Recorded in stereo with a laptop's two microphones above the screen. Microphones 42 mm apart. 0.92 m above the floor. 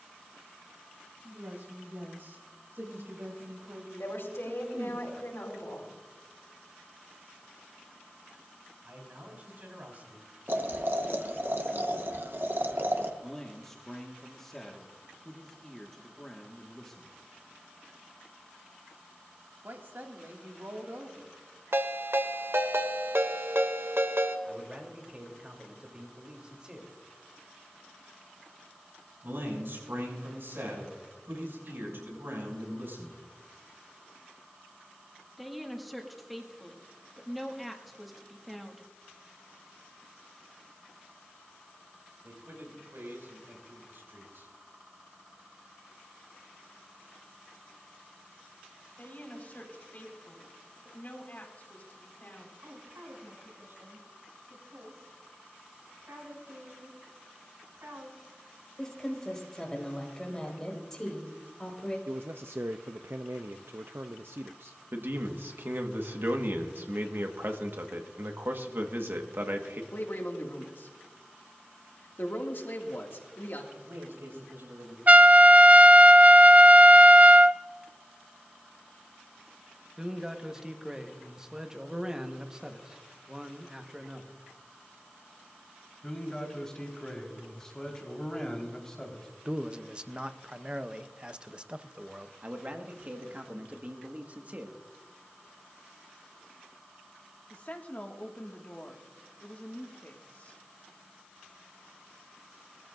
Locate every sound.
1.2 s a woman speaking: 55° right (ahead or behind), 7.5 m; by 5.0 s 85° right, 7 m
4.0 s a woman speaking: 85° left, 4.5 m
8.8 s a man speaking: 45° right (ahead or behind), 3.5 m
10.5 s boiling: 60° right (ahead or behind), 1.1 m
13.2 s a man speaking: 10° left (ahead or behind), 1.6 m
19.6 s a woman speaking: 60° right (ahead or behind), 2 m
21.7 s a ringtone: 70° right (ahead or behind), 1.5 m
24.5 s a man speaking: 25° right (ahead or behind), 3.5 m
29.2 s a man speaking: 65° right (ahead or behind), 7 m
35.4 s a woman speaking: centre (ahead or behind), 1.5 m
42.2 s a man speaking: 70° right (ahead or behind), 6 m
49.0 s a woman speaking: 40° left (ahead or behind), 5 m
52.6 s a woman speaking: 90° right, 7 m
58.8 s a woman speaking: 15° left (ahead or behind), 5 m
62.1 s a man speaking: 70° right (ahead or behind), 0.5 m
64.9 s a man speaking: 65° right (ahead or behind), 1.4 m
69.9 s a man speaking: 60° left (ahead or behind), 2 m
73.7 s a man speaking: 80° right, 6 m
75.1 s a trumpet: 40° right (ahead or behind), 0.5 m
80.0 s a man speaking: 15° right (ahead or behind), 1.1 m
86.0 s a man speaking: 10° left (ahead or behind), 4.5 m
89.5 s a man speaking: 25° right (ahead or behind), 0.6 m
92.4 s a man speaking: 40° right (ahead or behind), 1.4 m
97.5 s a woman speaking: 35° left (ahead or behind), 1.9 m